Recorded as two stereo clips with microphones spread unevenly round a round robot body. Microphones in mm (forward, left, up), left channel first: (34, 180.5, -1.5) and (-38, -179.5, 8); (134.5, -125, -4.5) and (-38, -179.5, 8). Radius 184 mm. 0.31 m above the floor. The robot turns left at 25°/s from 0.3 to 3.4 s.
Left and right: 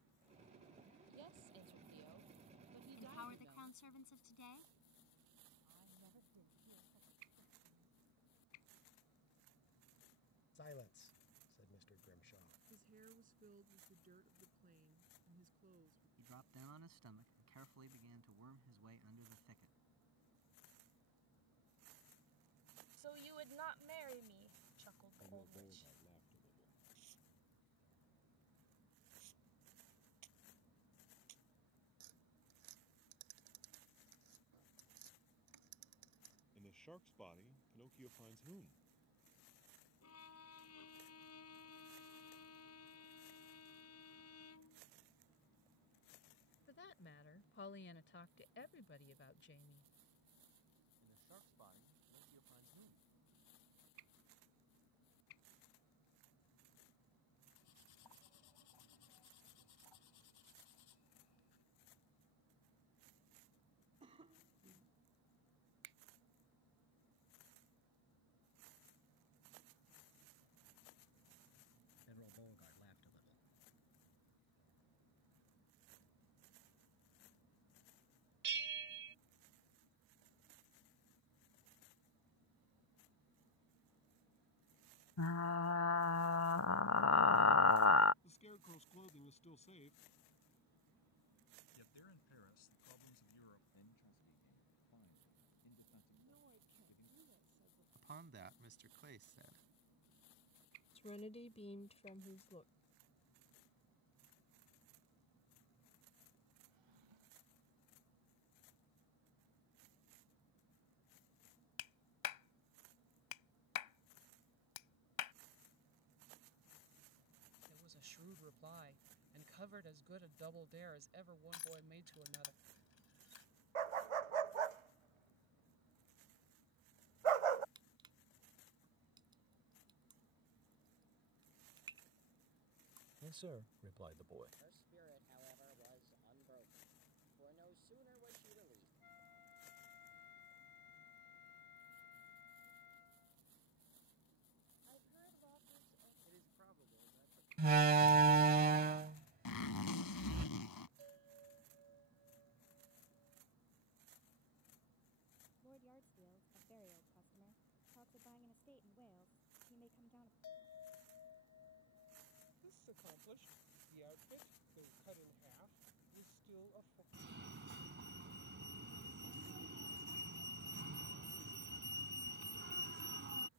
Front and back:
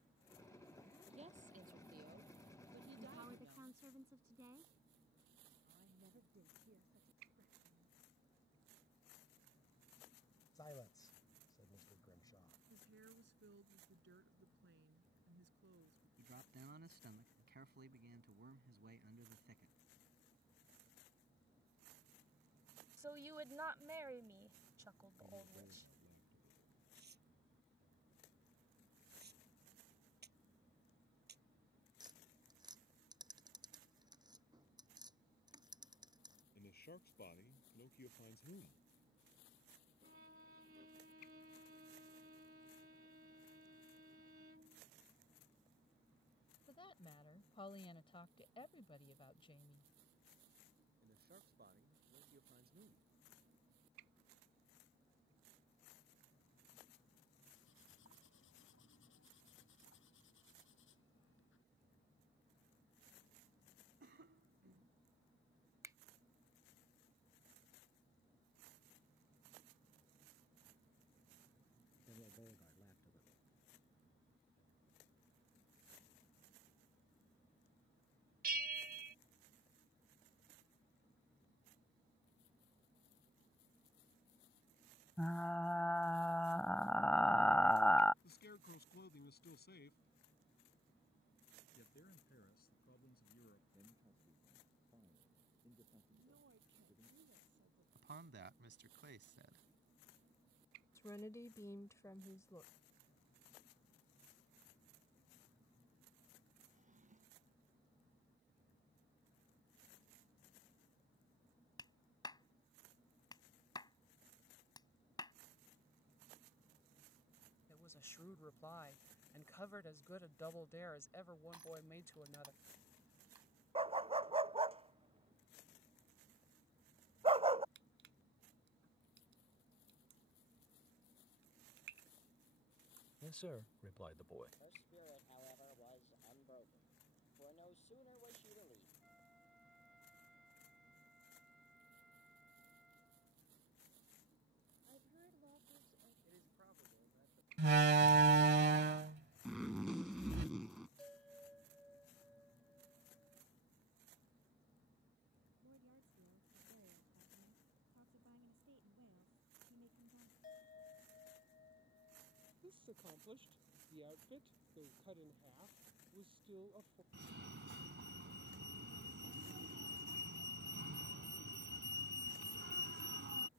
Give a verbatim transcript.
Yes, answered Theo, but he died. How are the clown servants of today? I never did hear such a question. Silence, said Mister Grimshaw. His hair was filled with the dirt of the plain, and his clothes were... He dropped down on his stomach and carefully began to worm his way under the thicket. So you would not marry me, chuckled the old witch. In a shark's body, Pinocchio finds whom? For that matter, Pollyanna talked to everybody about Jamie. In a shark's body, Pinocchio finds whom? Admiral Beauregard laughed a little. The Scarecrow's clothing is still safe. Yet there in Paris, the problems of Europe and No, I can't do that. Upon that, Mister Clay said, Serenity beamed from his look. It was a shrewd reply, and covered as good a double dare as ever one boy made to another. Yes, sir, replied the boy. Her spirit, however, was unbroken, for no sooner was she to leave. I've heard Walter's... It is probable that the... Lord Yardsfield, a very old customer, talks of buying an estate in Wales. He may come down... This accomplished, the outfit, though cut in half, was still a full...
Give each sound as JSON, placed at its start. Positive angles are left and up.
{"t": 1.1, "sound": "a woman speaking", "azimuth_deg": -105}
{"t": 3.0, "sound": "a woman speaking", "azimuth_deg": 130}
{"t": 5.6, "sound": "a woman speaking", "azimuth_deg": -135}
{"t": 10.6, "sound": "a man speaking", "azimuth_deg": 65}
{"t": 12.7, "sound": "a woman speaking", "azimuth_deg": -170}
{"t": 16.2, "sound": "a man speaking", "azimuth_deg": -150}
{"t": 23.0, "sound": "a woman speaking", "azimuth_deg": -90}
{"t": 25.2, "sound": "a man speaking", "azimuth_deg": 155}
{"t": 26.9, "sound": "tearing paper", "azimuth_deg": -140}
{"t": 32.0, "sound": "tapping", "azimuth_deg": -95}
{"t": 36.5, "sound": "a man speaking", "azimuth_deg": -10}
{"t": 40.0, "sound": "a violin", "azimuth_deg": 130}
{"t": 46.7, "sound": "a woman speaking", "azimuth_deg": 45}
{"t": 51.0, "sound": "a man speaking", "azimuth_deg": -135}
{"t": 57.6, "sound": "cutlery clinking", "azimuth_deg": 50}
{"t": 64.0, "sound": "a cough", "azimuth_deg": -175}
{"t": 65.8, "sound": "a finger snap", "azimuth_deg": -100}
{"t": 72.1, "sound": "a man speaking", "azimuth_deg": 100}
{"t": 78.4, "sound": "a bell", "azimuth_deg": -155}
{"t": 85.2, "sound": "frying", "azimuth_deg": 100}
{"t": 88.2, "sound": "a man speaking", "azimuth_deg": 5}
{"t": 91.8, "sound": "a man speaking", "azimuth_deg": 70}
{"t": 93.7, "sound": "a man speaking", "azimuth_deg": 115}
{"t": 96.1, "sound": "a woman speaking", "azimuth_deg": -160}
{"t": 98.0, "sound": "a man speaking", "azimuth_deg": -160}
{"t": 101.0, "sound": "a woman speaking", "azimuth_deg": 50}
{"t": 106.7, "sound": "a drawer", "azimuth_deg": -115}
{"t": 111.8, "sound": "a clap", "azimuth_deg": 90}
{"t": 117.7, "sound": "a woman speaking", "azimuth_deg": -50}
{"t": 121.5, "sound": "crushing", "azimuth_deg": 120}
{"t": 123.8, "sound": "a dog barking", "azimuth_deg": -105}
{"t": 127.8, "sound": "crushing", "azimuth_deg": 180}
{"t": 133.2, "sound": "a man speaking", "azimuth_deg": -45}
{"t": 134.6, "sound": "a man speaking", "azimuth_deg": -35}
{"t": 139.0, "sound": "a flute", "azimuth_deg": 110}
{"t": 144.9, "sound": "a woman speaking", "azimuth_deg": -125}
{"t": 146.2, "sound": "a man speaking", "azimuth_deg": -160}
{"t": 147.6, "sound": "a door slam", "azimuth_deg": -165}
{"t": 149.4, "sound": "a zipper", "azimuth_deg": 110}
{"t": 151.0, "sound": "a bell", "azimuth_deg": -70}
{"t": 155.6, "sound": "a woman speaking", "azimuth_deg": 165}
{"t": 160.4, "sound": "a bell", "azimuth_deg": 50}
{"t": 162.6, "sound": "a woman speaking", "azimuth_deg": -100}
{"t": 167.1, "sound": "a fire alarm", "azimuth_deg": -160}